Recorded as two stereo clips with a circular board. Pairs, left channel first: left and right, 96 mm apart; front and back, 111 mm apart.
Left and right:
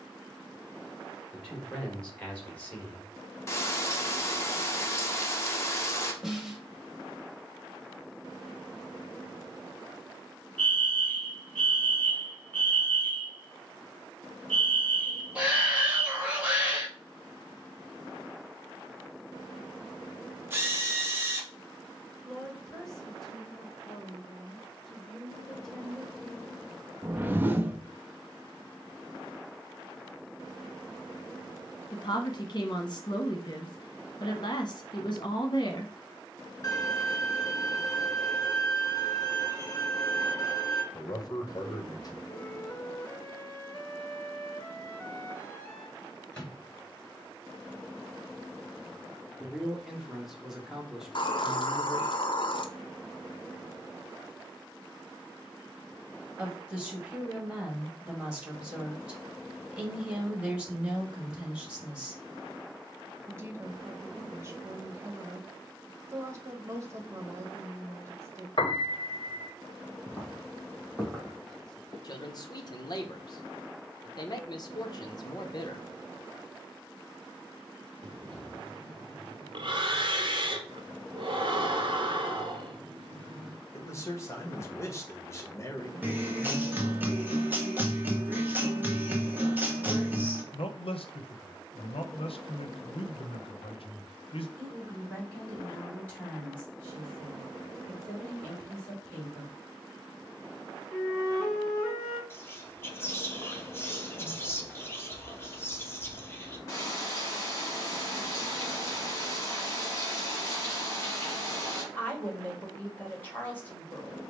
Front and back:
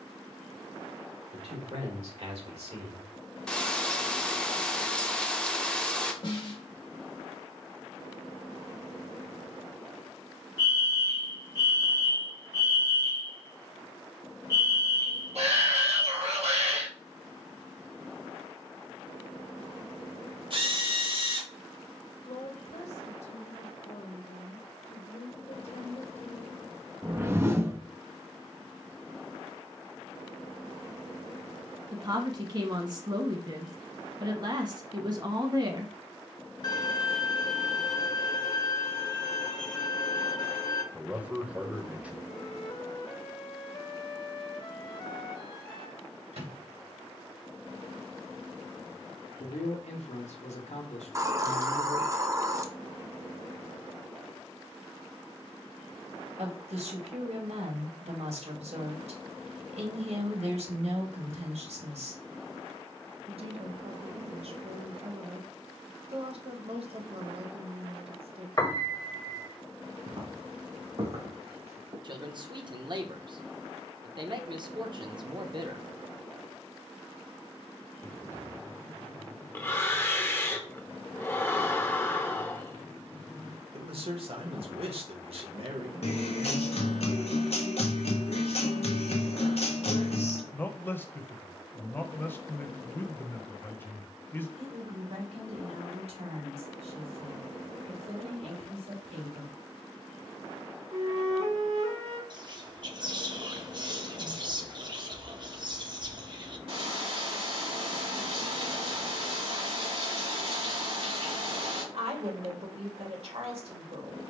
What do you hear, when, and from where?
1.3 s a man speaking: 170° left, 2.5 m; by 3.1 s 155° left, 1.3 m
3.5 s frying: 75° left, 0.8 m
6.2 s a snare drum: 5° right, 1.3 m
10.6 s a fire alarm: 25° left, 1.8 m
15.3 s a shout: 165° right, 1.9 m
20.5 s a drill: 150° right, 0.8 m
22.2 s a woman speaking: 5° left, 1.4 m
27.0 s a whoosh: 140° right, 0.5 m
31.9 s a woman speaking: 130° left, 1.2 m
36.6 s a violin: 40° left, 0.9 m
40.9 s a man speaking: 105° left, 0.9 m
42.3 s a flute: 30° left, 0.9 m
46.3 s a microwave: 170° left, 3 m
49.4 s a man speaking: 5° right, 1.2 m
51.0 s a hiss: 120° left, 0.5 m
56.4 s a woman speaking: 170° right, 1.6 m
63.3 s a woman speaking: 150° right, 1.1 m
68.6 s a piano: 60° left, 0.7 m
70.1 s footsteps: 155° left, 2.5 m; by 71.9 s straight behind, 2.5 m
72.0 s a man speaking: 135° left, 0.7 m
78.0 s breathing: 65° right, 0.8 m
83.7 s a man speaking: 150° left, 1.1 m
86.0 s a guitar: 20° right, 0.8 m
90.5 s a man speaking: 70° left, 0.7 m
94.6 s a woman speaking: 165° left, 3 m
100.9 s a flute: 165° left, 1.7 m
102.3 s whispering: 145° left, 0.9 m
106.7 s frying: 150° left, 1.8 m
111.9 s a woman speaking: 160° left, 1.6 m